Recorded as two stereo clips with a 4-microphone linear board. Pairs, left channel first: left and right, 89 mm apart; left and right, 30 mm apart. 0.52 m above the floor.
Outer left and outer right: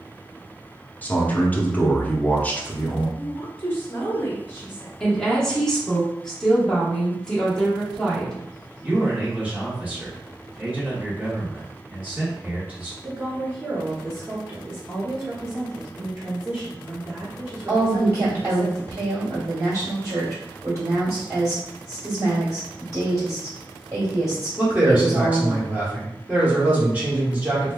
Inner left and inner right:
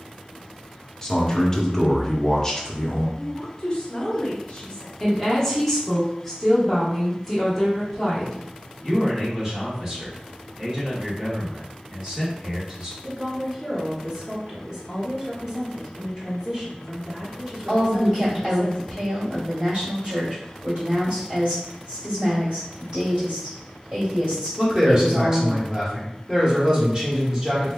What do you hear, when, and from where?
1.0 s a man speaking: 20° left (ahead or behind), 0.7 m
3.2 s a woman speaking: 25° left (ahead or behind), 1.0 m
5.0 s a woman speaking: 5° left (ahead or behind), 1.2 m
8.8 s a man speaking: 15° right (ahead or behind), 0.9 m
13.0 s a woman speaking: 15° right (ahead or behind), 1.2 m
17.7 s a woman speaking: 40° right (ahead or behind), 2.0 m
24.6 s a man speaking: 15° right (ahead or behind), 1.5 m